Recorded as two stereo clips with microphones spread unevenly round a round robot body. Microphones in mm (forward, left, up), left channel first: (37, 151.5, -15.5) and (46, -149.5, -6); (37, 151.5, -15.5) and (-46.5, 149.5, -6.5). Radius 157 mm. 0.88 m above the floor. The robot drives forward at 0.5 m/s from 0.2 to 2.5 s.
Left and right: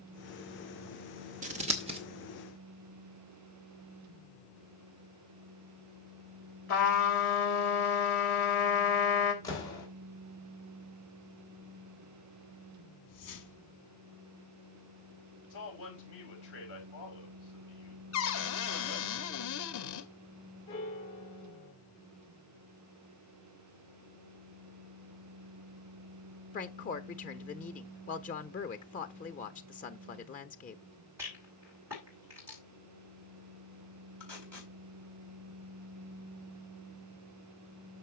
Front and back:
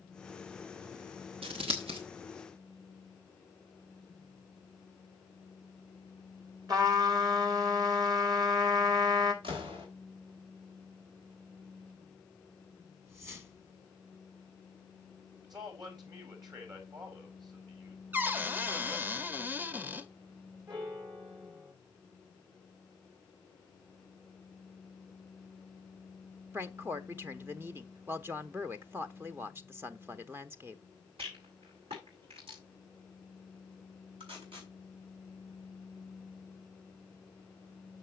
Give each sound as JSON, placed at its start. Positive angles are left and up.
{"t": 1.4, "sound": "scissors", "azimuth_deg": -155, "distance_m": 1.0}
{"t": 6.7, "sound": "a trumpet", "azimuth_deg": 135, "distance_m": 2.5}
{"t": 9.4, "sound": "a door slam", "azimuth_deg": 170, "distance_m": 3.0}
{"t": 13.1, "sound": "a whoosh", "azimuth_deg": 120, "distance_m": 2.0}
{"t": 15.4, "sound": "a man speaking", "azimuth_deg": 140, "distance_m": 6.0}
{"t": 18.1, "sound": "a cupboard door", "azimuth_deg": 110, "distance_m": 0.9}
{"t": 20.7, "sound": "a piano", "azimuth_deg": 155, "distance_m": 3.0}
{"t": 26.5, "sound": "a woman speaking", "azimuth_deg": 130, "distance_m": 0.8}
{"t": 31.2, "sound": "a rattle", "azimuth_deg": -170, "distance_m": 5.0}
{"t": 34.2, "sound": "tape being pulled", "azimuth_deg": 175, "distance_m": 4.0}